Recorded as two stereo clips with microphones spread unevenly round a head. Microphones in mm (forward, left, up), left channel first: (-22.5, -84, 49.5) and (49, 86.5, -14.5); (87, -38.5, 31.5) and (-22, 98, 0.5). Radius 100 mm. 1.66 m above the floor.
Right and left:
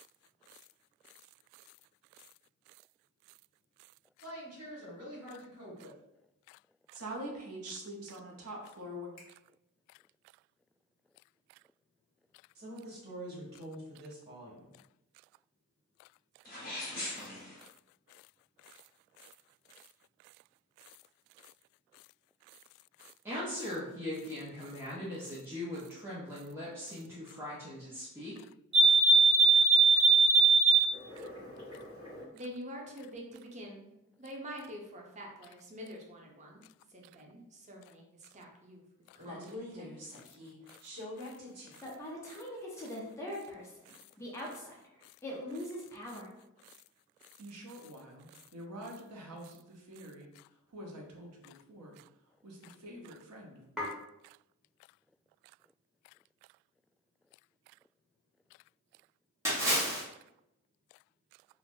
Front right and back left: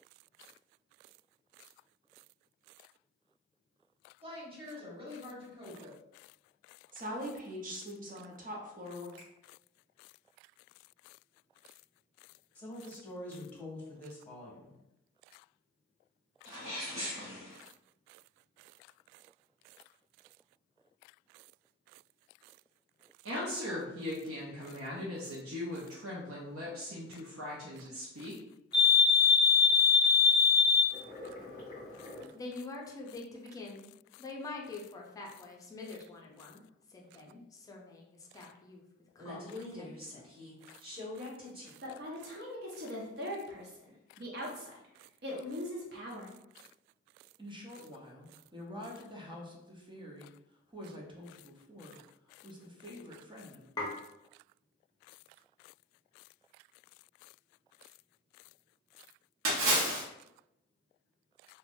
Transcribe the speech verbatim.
Flying chairs are really hard to cope with. Sally Page sleeps on the top floor. Some of the stories are told for this volume. "Answer," he again commanded, as the Jew with trembling lips seemed too frightened to speak. "Then you are too big to begin, though you might do for a fat boy if Smithers wanted one," said Ben, surveying the stout youth with calm contempt. "Let leaders," said he, "show rectitude." "But by the time it gets to the third person, the outsider, it loses power." In a short while, they arrived at the house of the fairy, who, as I told you before, was the favorite friend of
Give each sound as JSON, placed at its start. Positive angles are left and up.
{"t": 4.2, "sound": "a woman speaking", "azimuth_deg": 70, "distance_m": 1.7}
{"t": 6.9, "sound": "a woman speaking", "azimuth_deg": 85, "distance_m": 0.7}
{"t": 9.2, "sound": "a finger snap", "azimuth_deg": -130, "distance_m": 0.9}
{"t": 12.6, "sound": "a woman speaking", "azimuth_deg": 30, "distance_m": 1.6}
{"t": 16.4, "sound": "a sneeze", "azimuth_deg": -155, "distance_m": 1.2}
{"t": 23.2, "sound": "a woman speaking", "azimuth_deg": 155, "distance_m": 0.5}
{"t": 28.7, "sound": "a fire alarm", "azimuth_deg": 60, "distance_m": 0.7}
{"t": 30.9, "sound": "boiling", "azimuth_deg": 60, "distance_m": 2.0}
{"t": 32.3, "sound": "a woman speaking", "azimuth_deg": 5, "distance_m": 0.5}
{"t": 39.2, "sound": "a woman speaking", "azimuth_deg": 65, "distance_m": 1.5}
{"t": 41.8, "sound": "a woman speaking", "azimuth_deg": 170, "distance_m": 0.5}
{"t": 47.4, "sound": "a woman speaking", "azimuth_deg": 60, "distance_m": 0.6}
{"t": 53.8, "sound": "dishes clattering", "azimuth_deg": -55, "distance_m": 0.7}
{"t": 59.5, "sound": "a splash", "azimuth_deg": 145, "distance_m": 0.7}